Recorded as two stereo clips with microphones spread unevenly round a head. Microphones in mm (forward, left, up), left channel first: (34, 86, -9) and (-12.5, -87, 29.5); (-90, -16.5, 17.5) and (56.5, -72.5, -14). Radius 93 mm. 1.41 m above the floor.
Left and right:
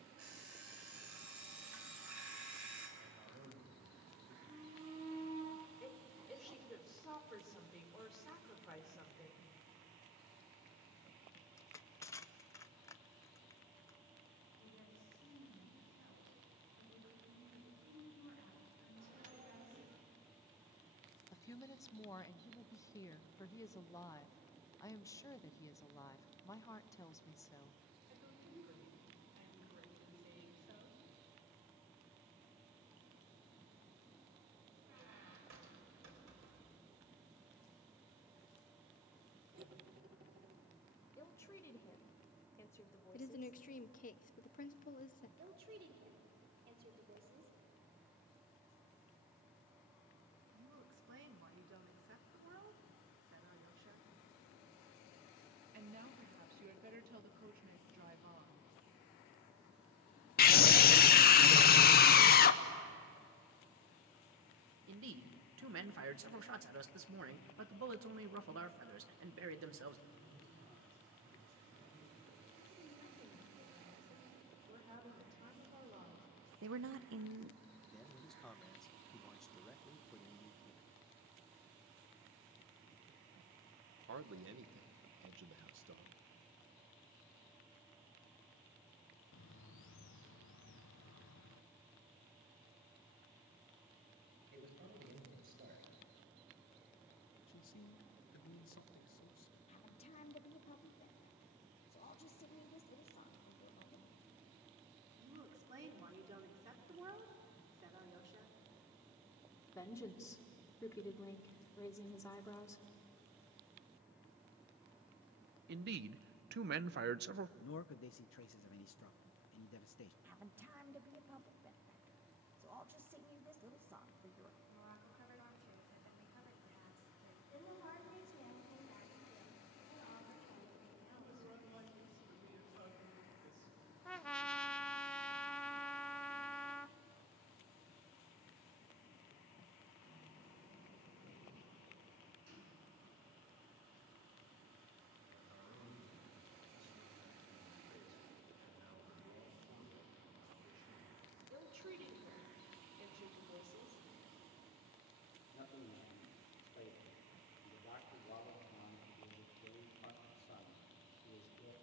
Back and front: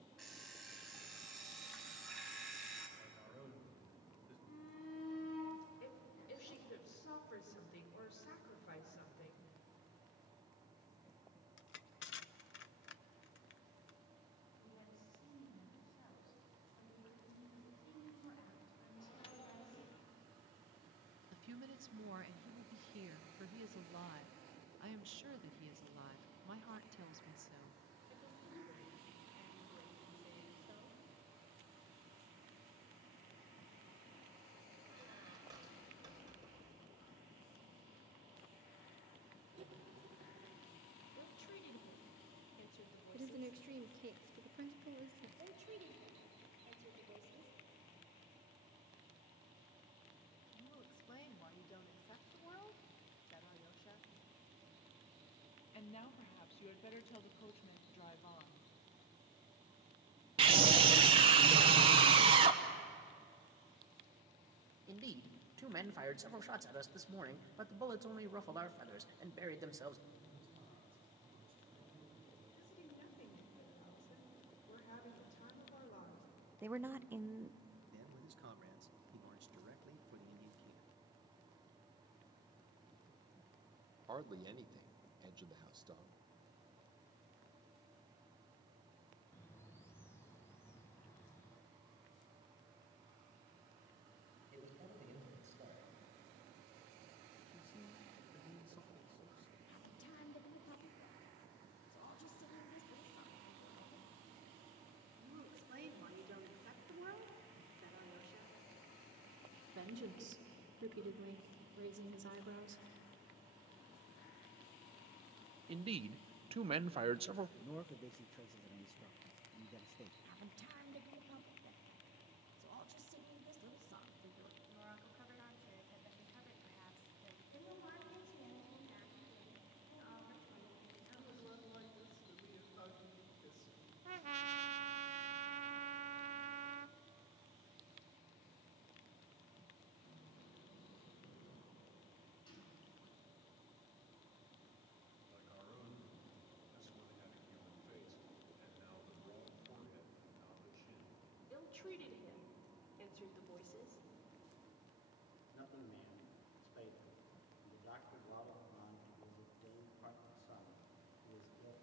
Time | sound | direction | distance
0.2 | an alarm clock | 115° right | 6.5 m
3.0 | a man speaking | 105° right | 6.5 m
4.5 | a shout | 170° right | 3 m
5.8 | a woman speaking | 170° left | 4 m
11.6 | crushing | 150° left | 0.7 m
14.6 | a woman speaking | 140° right | 10 m
18.9 | a microwave | 150° right | 1.4 m
21.3 | a woman speaking | straight ahead | 0.9 m
28.1 | a woman speaking | 80° right | 5.5 m
34.9 | a squeak | 85° right | 4.5 m
39.5 | cutlery clinking | 70° right | 2.5 m
41.2 | a woman speaking | 155° left | 1.6 m
43.1 | a woman speaking | 25° left | 0.7 m
45.4 | a woman speaking | 65° right | 4.5 m
50.5 | a woman speaking | 135° right | 1.9 m
55.7 | a woman speaking | 150° right | 1.5 m
60.4 | a scream | 40° left | 1.0 m
64.9 | a man speaking | 90° right | 1.5 m
70.1 | a man speaking | 75° right | 9.5 m
72.5 | a woman speaking | 160° right | 4.5 m
76.6 | a woman speaking | 100° right | 0.8 m
77.9 | a man speaking | 10° right | 1.3 m
84.1 | a man speaking | 85° right | 1.0 m
89.3 | a bird | 80° left | 0.9 m
94.5 | a man speaking | 65° right | 9 m
97.5 | a man speaking | 75° left | 2 m
99.7 | a woman speaking | 135° left | 2.5 m
105.2 | a woman speaking | 55° right | 3 m
109.8 | a woman speaking | 5° right | 1.7 m
115.7 | a man speaking | 80° right | 0.7 m
117.6 | a man speaking | 80° left | 0.5 m
120.2 | a woman speaking | 25° right | 1.4 m
124.7 | a woman speaking | 105° right | 3 m
127.5 | a woman speaking | 165° left | 6.5 m
131.1 | a man speaking | 135° right | 5.5 m
134.1 | a trumpet | straight ahead | 0.5 m
140.0 | a sliding door | 145° right | 8 m
145.3 | a man speaking | 90° right | 7 m
151.5 | a woman speaking | 120° right | 4 m
155.5 | a man speaking | 135° left | 4 m